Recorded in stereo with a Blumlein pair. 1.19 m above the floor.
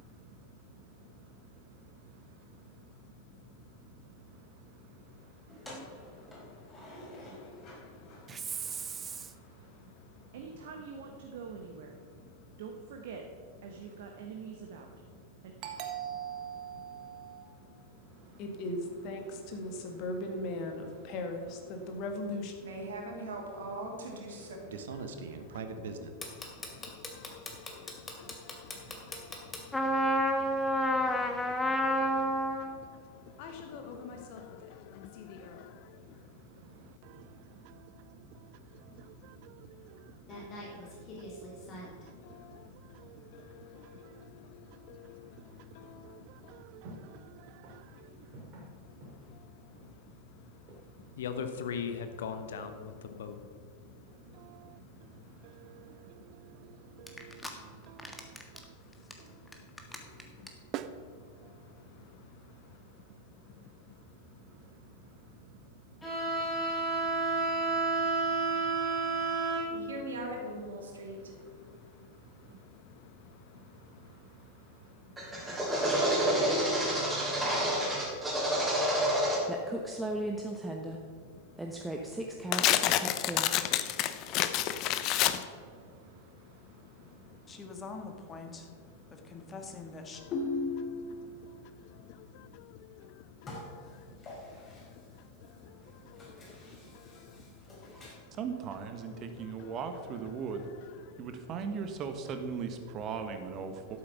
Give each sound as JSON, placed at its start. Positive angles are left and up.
{"t": 5.5, "sound": "keys jangling", "azimuth_deg": 0, "distance_m": 4.5}
{"t": 8.3, "sound": "a hiss", "azimuth_deg": -20, "distance_m": 0.6}
{"t": 10.3, "sound": "a woman speaking", "azimuth_deg": -55, "distance_m": 1.1}
{"t": 15.6, "sound": "a doorbell", "azimuth_deg": -40, "distance_m": 1.2}
{"t": 18.4, "sound": "a woman speaking", "azimuth_deg": 40, "distance_m": 2.0}
{"t": 22.6, "sound": "a woman speaking", "azimuth_deg": -60, "distance_m": 3.0}
{"t": 24.7, "sound": "a man speaking", "azimuth_deg": -60, "distance_m": 1.2}
{"t": 26.2, "sound": "ticking", "azimuth_deg": 15, "distance_m": 2.0}
{"t": 29.7, "sound": "a trumpet", "azimuth_deg": 5, "distance_m": 1.3}
{"t": 33.4, "sound": "a woman speaking", "azimuth_deg": 45, "distance_m": 1.3}
{"t": 40.3, "sound": "a woman speaking", "azimuth_deg": 30, "distance_m": 4.0}
{"t": 46.8, "sound": "footsteps", "azimuth_deg": -40, "distance_m": 4.0}
{"t": 51.2, "sound": "a man speaking", "azimuth_deg": 60, "distance_m": 1.1}
{"t": 57.1, "sound": "crushing", "azimuth_deg": 5, "distance_m": 1.6}
{"t": 60.7, "sound": "a snare drum", "azimuth_deg": -35, "distance_m": 0.6}
{"t": 66.0, "sound": "a violin", "azimuth_deg": 5, "distance_m": 5.0}
{"t": 69.7, "sound": "a woman speaking", "azimuth_deg": -65, "distance_m": 2.5}
{"t": 75.2, "sound": "a drill", "azimuth_deg": -10, "distance_m": 3.5}
{"t": 79.5, "sound": "a woman speaking", "azimuth_deg": -10, "distance_m": 0.9}
{"t": 82.5, "sound": "tearing paper", "azimuth_deg": 40, "distance_m": 0.7}
{"t": 87.5, "sound": "a woman speaking", "azimuth_deg": 20, "distance_m": 1.7}
{"t": 90.3, "sound": "a ringtone", "azimuth_deg": 30, "distance_m": 1.9}
{"t": 93.5, "sound": "dishes clattering", "azimuth_deg": 25, "distance_m": 5.0}
{"t": 98.3, "sound": "a man speaking", "azimuth_deg": -35, "distance_m": 1.3}